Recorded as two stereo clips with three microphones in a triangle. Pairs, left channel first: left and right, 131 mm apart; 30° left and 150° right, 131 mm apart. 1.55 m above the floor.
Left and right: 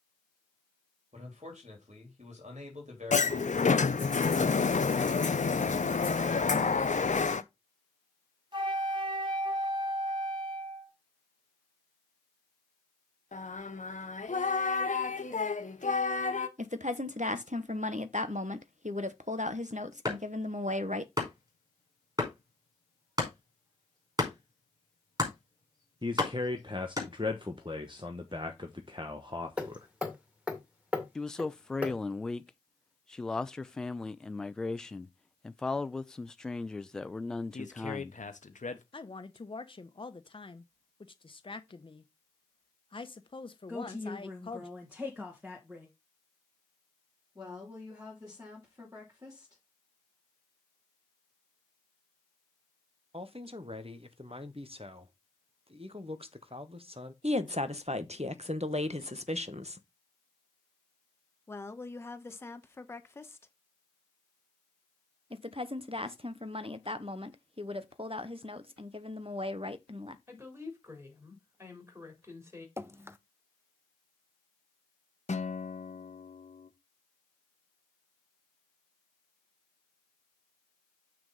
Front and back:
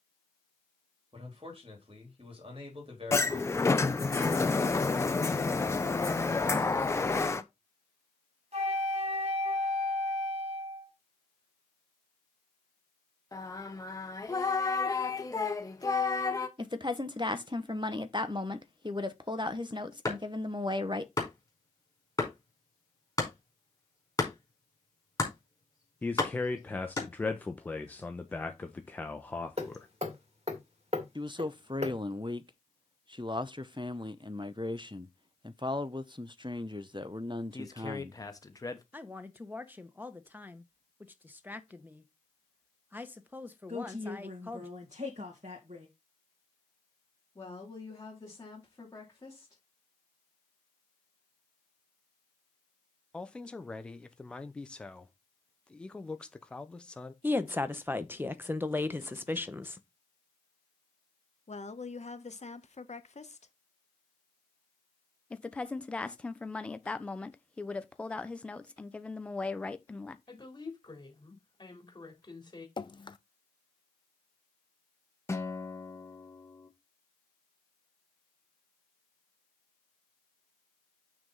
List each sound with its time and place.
1.1 s a man speaking: 110° right, 4 m
3.1 s a sliding door: 95° left, 0.6 m
8.5 s a flute: 135° right, 3 m
13.3 s singing: 90° left, 1.0 m
16.6 s a woman speaking: 100° right, 1.0 m
20.1 s chopping: 30° right, 5 m
26.0 s a man speaking: 45° right, 0.9 m
29.6 s hammering: 170° right, 2.5 m
31.1 s a man speaking: 175° left, 0.6 m
37.5 s a man speaking: 90° left, 1.1 m
38.9 s a woman speaking: 135° left, 1.1 m
43.7 s a woman speaking: 170° right, 2 m
47.4 s a woman speaking: 30° right, 3 m
53.1 s a man speaking: 50° right, 0.9 m
57.2 s a woman speaking: 80° right, 0.9 m
61.5 s a woman speaking: 20° left, 1.0 m
65.3 s a woman speaking: 50° right, 0.9 m
70.3 s a woman speaking: 25° right, 4 m
72.8 s dripping: 20° right, 0.5 m
75.3 s a guitar: 95° left, 0.9 m